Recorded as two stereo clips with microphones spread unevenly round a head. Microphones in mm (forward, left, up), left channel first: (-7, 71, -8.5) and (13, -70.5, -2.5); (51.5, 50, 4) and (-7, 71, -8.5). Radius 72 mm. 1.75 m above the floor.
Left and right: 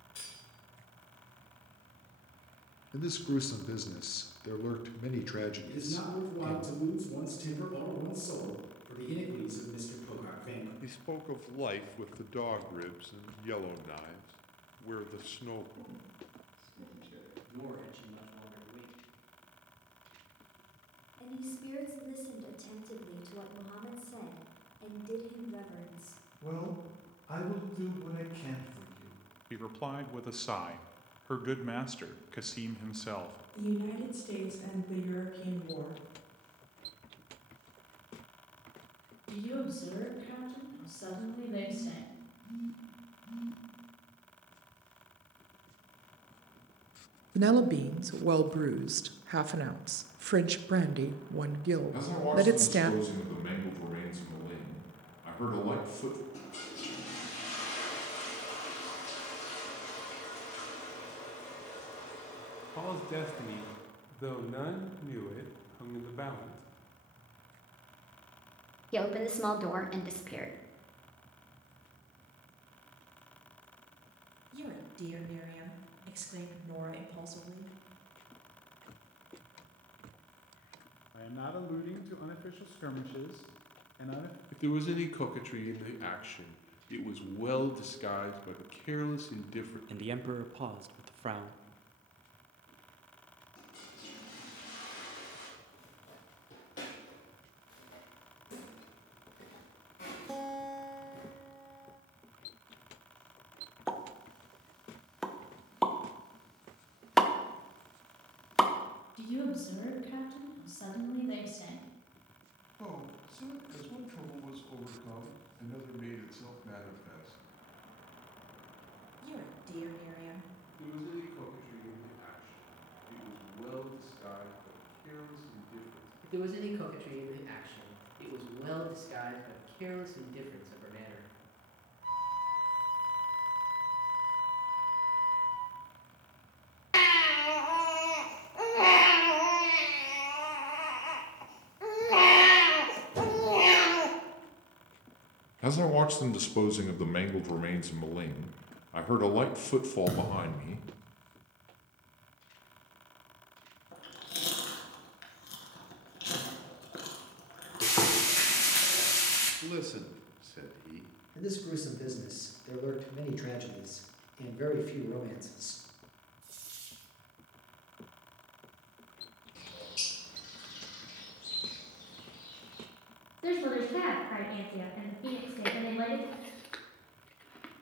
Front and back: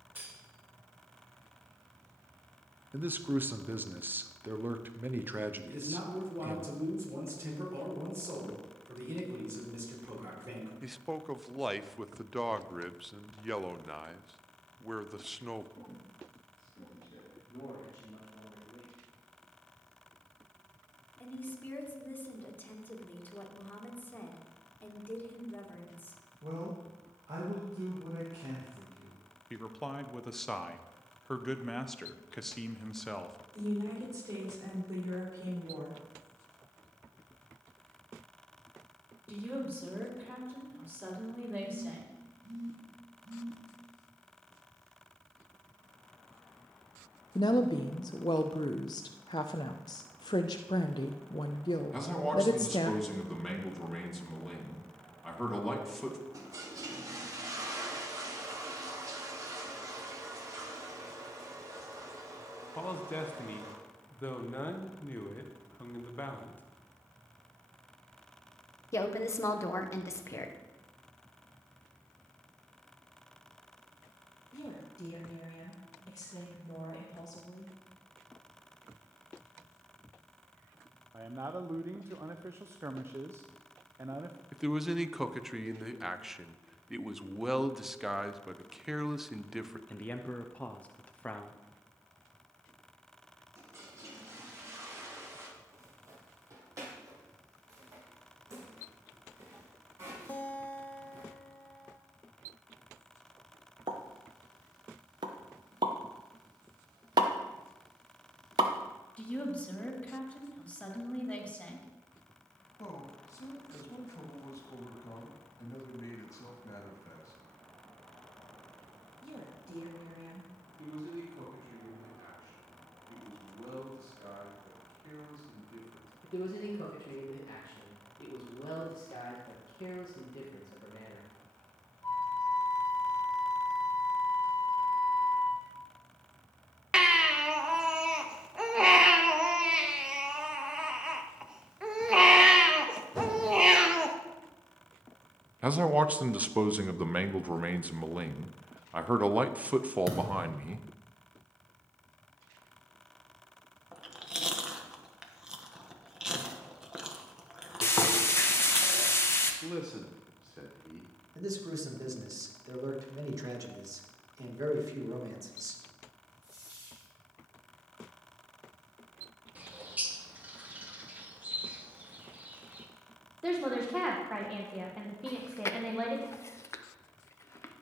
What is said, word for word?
In this gruesome business, there lurked many tragedies. It is not worthwhile to lose one's temper or one's soul for the iniquities of Mister Bogart Van Gogh. He spoke of life with the dog ribs and yellow knives, where the snow... And these spirits listened attentively to what Muhammad said and did him reverence. Well, I will do what I can for you. He replied with a sigh. Her good master, Qasim himself. The United States and the European War. Do you observe, Captain, how suddenly they sank? Vanilla beans, well bruised, half an ounce. French brandy, one gill. As I watched the disposing of the mangled remains of Malin, I heard a light foot... Paul's destiny, though none knew it, hung in the balance. He opened the small door and disappeared. You're a dear, Miriam, exclaimed Nora impulsively. I am not alluding to unofficial skirmishes, and unof- if there was any coquetry in the action, it was well disguised by the careless indifference. And the Emperor paused with a frown. Do you observe, Captain, how suddenly they sank? Oh, sir, as one trouble was overcome, another made itself manifest. You're a dear, Miriam. If there was any coquetry in the action, it was well disguised by careless indifference. If there was any coquetry in the action, it was well disguised by careless indifference of her manner. As I watched them disposing of the mangled remains of Malin, I heard a light footfall behind me. Listen, said he. In this gruesome business, there lurked many tragedies and very few romances. There's Mother's cab, cried Anthea, and the Phoenix did, and they lighted...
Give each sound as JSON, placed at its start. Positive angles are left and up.
{"t": 0.1, "sound": "cutlery clinking", "azimuth_deg": 100, "distance_m": 4.0}
{"t": 2.9, "sound": "a man speaking", "azimuth_deg": 100, "distance_m": 0.7}
{"t": 5.7, "sound": "a man speaking", "azimuth_deg": 115, "distance_m": 5.5}
{"t": 10.8, "sound": "a man speaking", "azimuth_deg": 70, "distance_m": 0.5}
{"t": 15.8, "sound": "a squeak", "azimuth_deg": -55, "distance_m": 5.0}
{"t": 17.5, "sound": "a man speaking", "azimuth_deg": -65, "distance_m": 3.0}
{"t": 21.2, "sound": "a woman speaking", "azimuth_deg": 40, "distance_m": 2.0}
{"t": 26.4, "sound": "a man speaking", "azimuth_deg": 155, "distance_m": 2.0}
{"t": 29.5, "sound": "a man speaking", "azimuth_deg": 10, "distance_m": 0.6}
{"t": 33.5, "sound": "a woman speaking", "azimuth_deg": 135, "distance_m": 5.0}
{"t": 39.3, "sound": "a woman speaking", "azimuth_deg": 105, "distance_m": 5.5}
{"t": 41.6, "sound": "a phone buzzing", "azimuth_deg": 160, "distance_m": 1.8}
{"t": 47.4, "sound": "a woman speaking", "azimuth_deg": -65, "distance_m": 0.5}
{"t": 51.9, "sound": "a man speaking", "azimuth_deg": 70, "distance_m": 2.5}
{"t": 56.3, "sound": "a toilet flushing", "azimuth_deg": 135, "distance_m": 1.9}
{"t": 62.8, "sound": "a man speaking", "azimuth_deg": 25, "distance_m": 1.0}
{"t": 68.9, "sound": "a woman speaking", "azimuth_deg": 15, "distance_m": 1.2}
{"t": 74.5, "sound": "a woman speaking", "azimuth_deg": -65, "distance_m": 2.0}
{"t": 81.1, "sound": "a man speaking", "azimuth_deg": 110, "distance_m": 0.6}
{"t": 84.5, "sound": "a man speaking", "azimuth_deg": 70, "distance_m": 0.8}
{"t": 89.9, "sound": "a man speaking", "azimuth_deg": -65, "distance_m": 0.5}
{"t": 93.5, "sound": "a toilet flushing", "azimuth_deg": 120, "distance_m": 3.0}
{"t": 95.6, "sound": "footsteps", "azimuth_deg": 130, "distance_m": 2.5}
{"t": 100.3, "sound": "a guitar", "azimuth_deg": 0, "distance_m": 1.0}
{"t": 103.9, "sound": "a pop", "azimuth_deg": -175, "distance_m": 0.7}
{"t": 109.2, "sound": "a woman speaking", "azimuth_deg": 50, "distance_m": 3.0}
{"t": 112.8, "sound": "a man speaking", "azimuth_deg": 10, "distance_m": 2.0}
{"t": 119.2, "sound": "a woman speaking", "azimuth_deg": -145, "distance_m": 2.0}
{"t": 120.7, "sound": "a man speaking", "azimuth_deg": 165, "distance_m": 3.0}
{"t": 126.2, "sound": "a man speaking", "azimuth_deg": -55, "distance_m": 1.7}
{"t": 132.0, "sound": "a flute", "azimuth_deg": -85, "distance_m": 4.5}
{"t": 136.9, "sound": "a baby crying", "azimuth_deg": 75, "distance_m": 1.0}
{"t": 143.1, "sound": "a whoosh", "azimuth_deg": -100, "distance_m": 3.5}
{"t": 145.6, "sound": "a man speaking", "azimuth_deg": 90, "distance_m": 0.5}
{"t": 150.1, "sound": "a thud", "azimuth_deg": 75, "distance_m": 2.5}
{"t": 153.9, "sound": "chewing", "azimuth_deg": 80, "distance_m": 1.5}
{"t": 157.8, "sound": "frying", "azimuth_deg": 30, "distance_m": 1.5}
{"t": 159.6, "sound": "a man speaking", "azimuth_deg": -115, "distance_m": 1.1}
{"t": 161.3, "sound": "a man speaking", "azimuth_deg": 130, "distance_m": 2.0}
{"t": 166.4, "sound": "a dropped coin", "azimuth_deg": -130, "distance_m": 5.0}
{"t": 169.6, "sound": "a bird", "azimuth_deg": 95, "distance_m": 1.5}
{"t": 173.4, "sound": "a woman speaking", "azimuth_deg": 80, "distance_m": 1.6}
{"t": 175.3, "sound": "chewing", "azimuth_deg": 15, "distance_m": 0.8}